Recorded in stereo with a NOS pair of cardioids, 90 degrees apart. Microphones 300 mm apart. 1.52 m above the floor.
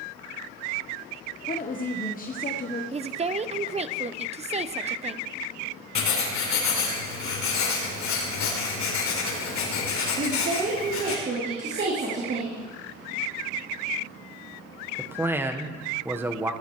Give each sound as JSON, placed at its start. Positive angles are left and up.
{"t": 1.5, "sound": "a woman speaking", "azimuth_deg": 30, "distance_m": 1.1}
{"t": 2.9, "sound": "a woman speaking", "azimuth_deg": -20, "distance_m": 0.7}
{"t": 6.0, "sound": "writing", "azimuth_deg": 70, "distance_m": 3.0}
{"t": 10.2, "sound": "a woman speaking", "azimuth_deg": -35, "distance_m": 3.0}
{"t": 15.0, "sound": "a man speaking", "azimuth_deg": -5, "distance_m": 1.2}